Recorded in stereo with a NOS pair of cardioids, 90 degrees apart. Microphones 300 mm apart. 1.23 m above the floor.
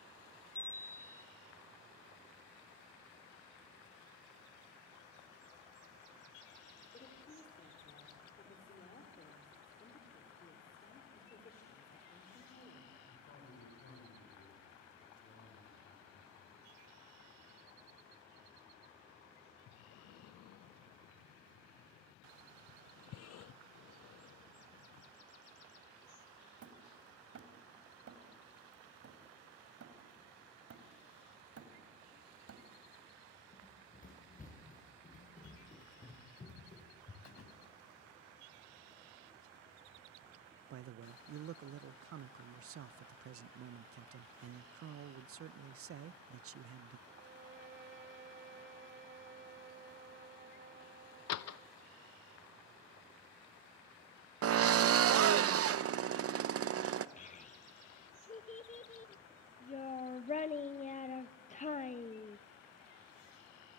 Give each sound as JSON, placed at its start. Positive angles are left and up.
{"t": 0.6, "sound": "a chime", "azimuth_deg": 25, "distance_m": 1.4}
{"t": 6.9, "sound": "a woman speaking", "azimuth_deg": 30, "distance_m": 4.0}
{"t": 13.1, "sound": "a man speaking", "azimuth_deg": 50, "distance_m": 6.0}
{"t": 19.7, "sound": "breathing", "azimuth_deg": 55, "distance_m": 0.5}
{"t": 26.6, "sound": "hammering", "azimuth_deg": -50, "distance_m": 3.5}
{"t": 33.5, "sound": "running footsteps", "azimuth_deg": 25, "distance_m": 7.0}
{"t": 37.2, "sound": "a thud", "azimuth_deg": 50, "distance_m": 3.5}
{"t": 40.7, "sound": "a man speaking", "azimuth_deg": -50, "distance_m": 0.6}
{"t": 47.1, "sound": "a violin", "azimuth_deg": -40, "distance_m": 2.0}
{"t": 51.3, "sound": "a door slam", "azimuth_deg": 65, "distance_m": 0.9}
{"t": 54.4, "sound": "a drill", "azimuth_deg": -50, "distance_m": 0.8}
{"t": 57.2, "sound": "a child speaking", "azimuth_deg": 25, "distance_m": 0.9}